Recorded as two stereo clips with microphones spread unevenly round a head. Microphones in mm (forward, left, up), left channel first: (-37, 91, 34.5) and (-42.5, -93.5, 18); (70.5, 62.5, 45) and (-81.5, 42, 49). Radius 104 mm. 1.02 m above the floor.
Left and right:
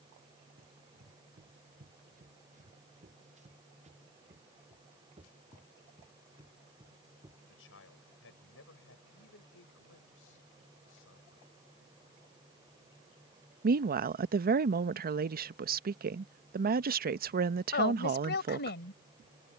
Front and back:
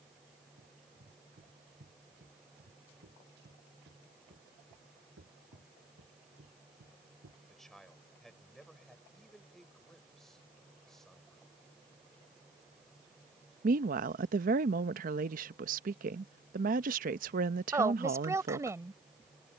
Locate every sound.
0.6 s running footsteps: 130° right; by 7.4 s 160° right
7.5 s a man speaking: 95° left
13.6 s a woman speaking: 130° right
17.7 s a woman speaking: 115° left